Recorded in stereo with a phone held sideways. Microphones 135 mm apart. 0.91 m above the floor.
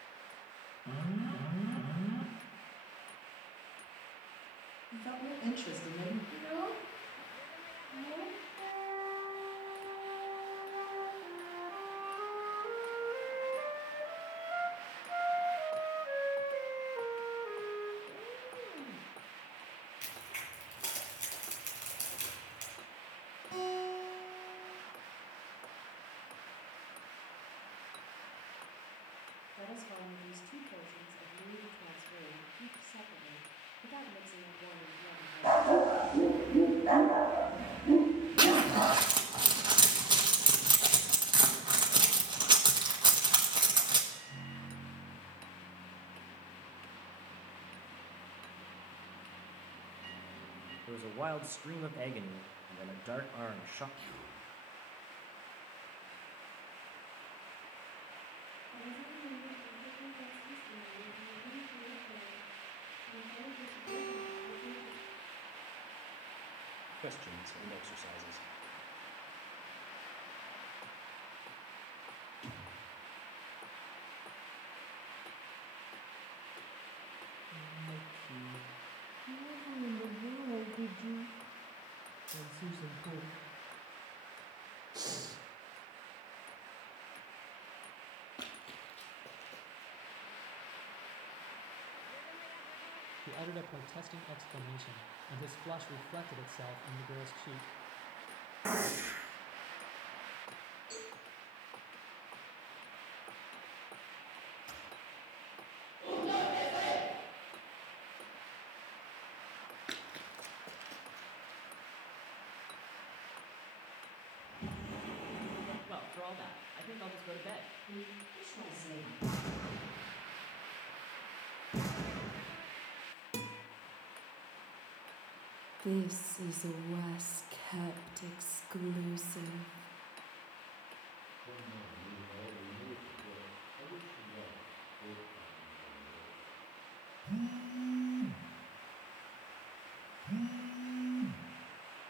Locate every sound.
0.8 s an alarm: 40° left (ahead or behind), 1.3 m
4.9 s a woman speaking: 75° left (ahead or behind), 1.9 m
6.3 s a child speaking: 10° right (ahead or behind), 0.8 m
8.6 s a flute: 50° right (ahead or behind), 1.5 m
11.2 s a flute: 25° right (ahead or behind), 1.4 m
18.0 s a cat meowing: 10° left (ahead or behind), 1.6 m
20.0 s a crack: 75° left (ahead or behind), 2.5 m
23.5 s a guitar: 85° left, 3.5 m
29.6 s a woman speaking: 75° left (ahead or behind), 1.2 m
35.4 s a dog barking: 80° left, 5.5 m
38.4 s a zipper: 35° right (ahead or behind), 1.1 m
44.1 s a microwave: 50° left (ahead or behind), 3 m
50.9 s a man speaking: 15° right (ahead or behind), 0.6 m
54.0 s whispering: 40° right (ahead or behind), 0.7 m
58.7 s a woman speaking: 85° left, 4 m
63.9 s a guitar: 70° left (ahead or behind), 3 m
67.0 s a man speaking: 55° right (ahead or behind), 0.9 m
72.4 s a thud: 55° left (ahead or behind), 3.5 m
77.5 s a woman speaking: 40° right (ahead or behind), 0.9 m
82.3 s a camera shutter: 75° left (ahead or behind), 3 m
84.9 s breathing: 30° right (ahead or behind), 0.6 m
88.4 s running footsteps: 30° left (ahead or behind), 1.1 m; by 90.3 s 50° left (ahead or behind), 3 m
93.3 s a man speaking: 40° right (ahead or behind), 0.5 m
98.7 s a gunshot: 15° right (ahead or behind), 0.6 m
100.9 s a cowbell: 85° left, 4.5 m
104.7 s typing on a keyboard: 80° left, 5 m
106.0 s a shout: 70° left (ahead or behind), 2.5 m
109.9 s running footsteps: centre (ahead or behind), 0.9 m; by 111.6 s 20° right (ahead or behind), 2 m
114.4 s a sliding door: 75° left (ahead or behind), 4.5 m
115.9 s a man speaking: 10° right (ahead or behind), 1.2 m
117.8 s a woman speaking: 70° left (ahead or behind), 6 m
119.2 s an explosion: 25° left (ahead or behind), 0.6 m
123.3 s a guitar: 50° left (ahead or behind), 0.7 m
125.8 s a woman speaking: 35° right (ahead or behind), 0.7 m
131.4 s a man speaking: 80° left, 4 m
137.2 s a phone buzzing: 80° right, 1.0 m